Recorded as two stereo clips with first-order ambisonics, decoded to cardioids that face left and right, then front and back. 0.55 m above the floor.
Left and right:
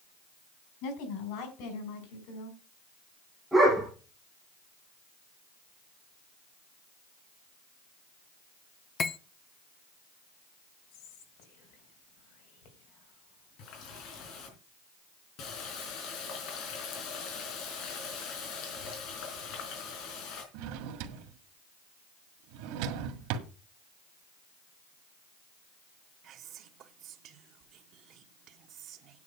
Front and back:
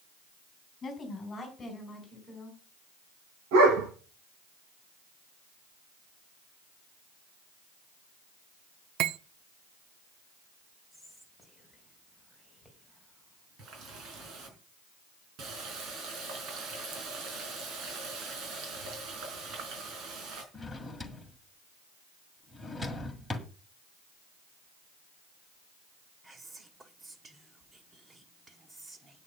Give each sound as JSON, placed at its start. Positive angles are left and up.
{"t": 0.8, "sound": "a woman speaking", "azimuth_deg": 70, "distance_m": 4.5}
{"t": 3.5, "sound": "a dog barking", "azimuth_deg": 180, "distance_m": 6.5}
{"t": 9.0, "sound": "cutlery clinking", "azimuth_deg": 155, "distance_m": 0.5}
{"t": 10.9, "sound": "whispering", "azimuth_deg": 95, "distance_m": 3.5}
{"t": 13.6, "sound": "a running tap", "azimuth_deg": 130, "distance_m": 4.5}
{"t": 20.5, "sound": "a drawer", "azimuth_deg": -85, "distance_m": 1.7}
{"t": 26.2, "sound": "whispering", "azimuth_deg": -110, "distance_m": 1.0}